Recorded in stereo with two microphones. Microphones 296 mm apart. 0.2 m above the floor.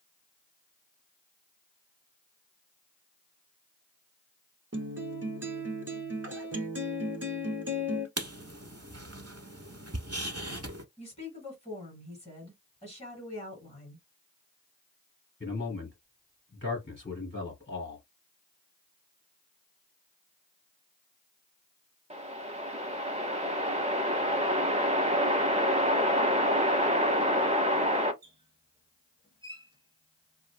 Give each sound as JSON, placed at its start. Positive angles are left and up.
{"t": 4.7, "sound": "a guitar", "side_deg": -50, "distance_m": 1.0}
{"t": 8.2, "sound": "writing", "side_deg": -55, "distance_m": 0.7}
{"t": 11.0, "sound": "a woman speaking", "side_deg": 20, "distance_m": 2.0}
{"t": 15.4, "sound": "a man speaking", "side_deg": 30, "distance_m": 1.9}
{"t": 22.1, "sound": "a whoosh", "side_deg": -20, "distance_m": 0.8}
{"t": 28.2, "sound": "a squeak", "side_deg": -15, "distance_m": 1.1}